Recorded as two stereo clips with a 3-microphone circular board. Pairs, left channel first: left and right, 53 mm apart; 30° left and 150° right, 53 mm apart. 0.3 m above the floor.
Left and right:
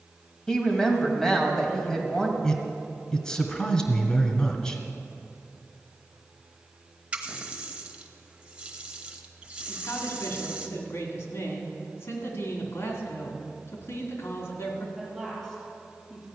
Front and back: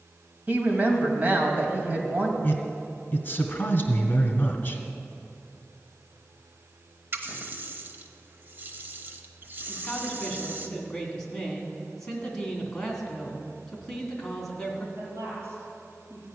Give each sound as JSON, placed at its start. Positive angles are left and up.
{"t": 0.5, "sound": "a woman speaking", "azimuth_deg": 165, "distance_m": 2.0}
{"t": 2.4, "sound": "a man speaking", "azimuth_deg": 30, "distance_m": 1.3}
{"t": 7.1, "sound": "a running tap", "azimuth_deg": -145, "distance_m": 1.0}
{"t": 9.7, "sound": "a man speaking", "azimuth_deg": 110, "distance_m": 2.5}
{"t": 15.0, "sound": "a woman speaking", "azimuth_deg": 170, "distance_m": 4.0}